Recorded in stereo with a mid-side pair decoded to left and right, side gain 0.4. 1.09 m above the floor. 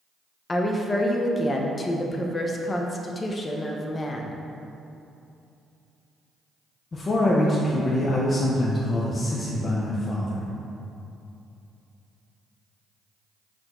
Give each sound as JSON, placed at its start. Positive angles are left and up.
{"t": 0.5, "sound": "a woman speaking", "azimuth_deg": 35, "distance_m": 0.6}
{"t": 6.9, "sound": "a man speaking", "azimuth_deg": 40, "distance_m": 0.5}